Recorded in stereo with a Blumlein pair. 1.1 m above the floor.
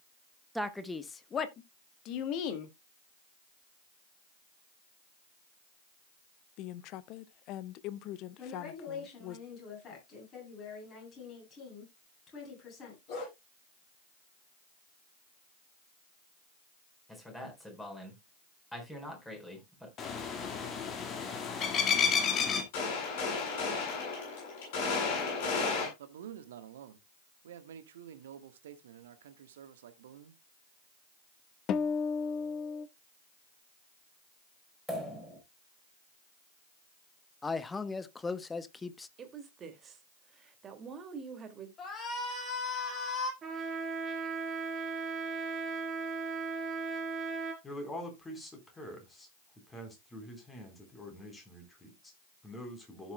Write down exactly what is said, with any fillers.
Socrates, what do you mean? The intrepid and imprudent When the regulation was... went into effect in February nineteen eighteen, twenty percent... As for that, said Balin, I fear not greatly, but... But Balin is not alone. We have many truly noble statesmen in our country's service like Balin. I hung as close as keeps... It was this, that while you had with... Nearly all the priests of Paris who passed through his hands at the ordination retreats, and those who belonged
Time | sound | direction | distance
0.6 | a man speaking | 5° right | 0.8 m
6.6 | a woman speaking | 40° left | 0.6 m
8.4 | a woman speaking | 30° left | 8 m
13.1 | a dog barking | 35° left | 8.5 m
17.1 | a man speaking | 5° left | 4.5 m
20.0 | a bird | 25° left | 2.0 m
22.7 | a gunshot | 50° left | 9 m
26.0 | a man speaking | 60° right | 1.4 m
31.7 | a guitar | 30° left | 0.6 m
34.9 | a pop | straight ahead | 4 m
37.4 | a man speaking | 10° left | 0.9 m
39.2 | a woman speaking | 25° right | 2.5 m
41.8 | a shout | 25° left | 4 m
43.4 | a trumpet | 20° right | 3.5 m
47.6 | a man speaking | 15° left | 4 m